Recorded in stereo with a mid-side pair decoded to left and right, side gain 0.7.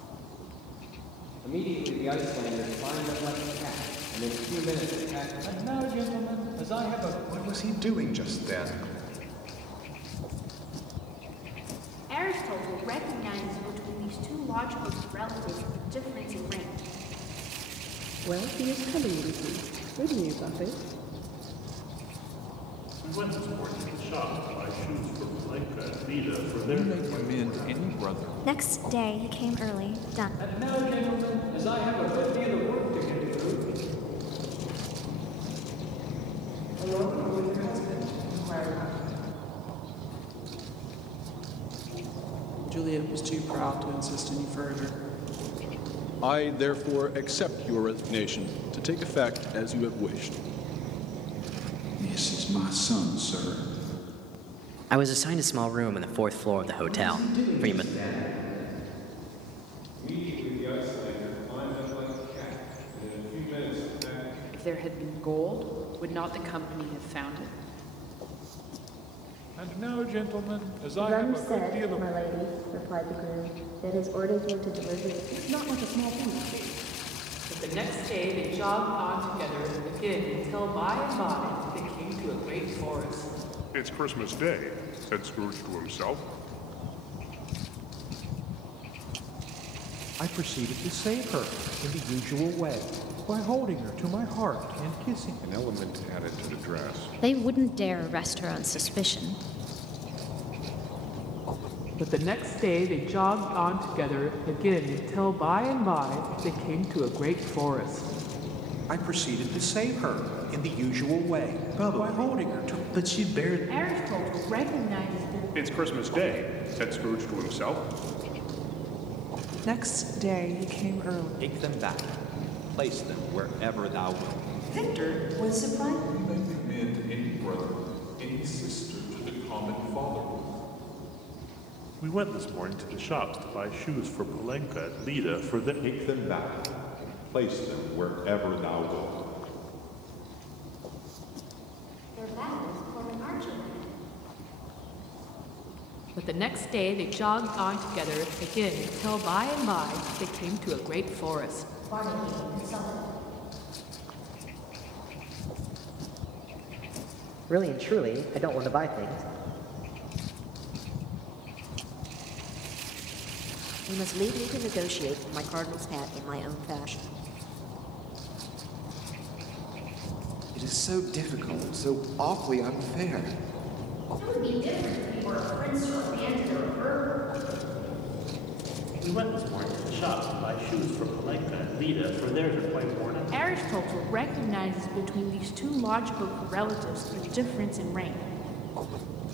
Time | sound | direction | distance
1.4 | a man speaking | 25° left | 2 m
5.4 | a man speaking | 40° right | 1.7 m
7.3 | a man speaking | 20° right | 1.9 m
12.1 | a woman speaking | 30° left | 2.5 m
18.2 | a woman speaking | 40° right | 0.8 m
23.0 | a man speaking | 50° left | 3.5 m
26.7 | a man speaking | 55° left | 0.8 m
28.4 | a woman speaking | 50° left | 0.7 m
30.4 | a man speaking | 60° left | 3 m
36.8 | a woman speaking | 30° left | 5.5 m
42.7 | a woman speaking | 5° left | 2 m
46.2 | a man speaking | 40° left | 0.5 m
52.0 | a man speaking | 5° left | 1.8 m
54.9 | a man speaking | 40° right | 0.6 m
56.9 | a man speaking | 65° left | 3 m
60.0 | a man speaking | 45° left | 4.5 m
64.5 | a woman speaking | 20° right | 1.5 m
69.6 | a man speaking | 10° right | 1.3 m
71.0 | a woman speaking | 20° right | 1.3 m
75.3 | a woman speaking | 70° right | 1.0 m
77.5 | a woman speaking | straight ahead | 2.5 m
83.7 | a man speaking | 65° left | 0.7 m
90.2 | a man speaking | 30° right | 0.6 m
95.4 | a man speaking | 65° right | 0.8 m
97.2 | a woman speaking | 20° left | 0.6 m
102.0 | a woman speaking | 10° left | 0.7 m
108.9 | a man speaking | 35° right | 1.4 m
111.8 | a man speaking | 15° left | 1.8 m
113.7 | a woman speaking | 35° right | 1.3 m
115.5 | a man speaking | 10° right | 1.7 m
119.7 | a woman speaking | 25° right | 1.0 m
121.4 | a man speaking | 65° right | 0.8 m
124.7 | a woman speaking | straight ahead | 3 m
126.1 | a man speaking | 35° left | 5.5 m
132.0 | a man speaking | 10° right | 1.2 m
135.8 | a man speaking | 70° left | 1.0 m
142.2 | a woman speaking | 35° left | 4.5 m
146.2 | a woman speaking | 30° left | 0.9 m
151.9 | a woman speaking | 55° left | 6 m
157.5 | a man speaking | 35° right | 0.7 m
163.9 | a woman speaking | 10° right | 0.8 m
170.6 | a man speaking | 35° right | 1.1 m
174.2 | a woman speaking | 65° left | 6 m
179.0 | a man speaking | 70° left | 2.5 m
183.3 | a woman speaking | 10° right | 1.5 m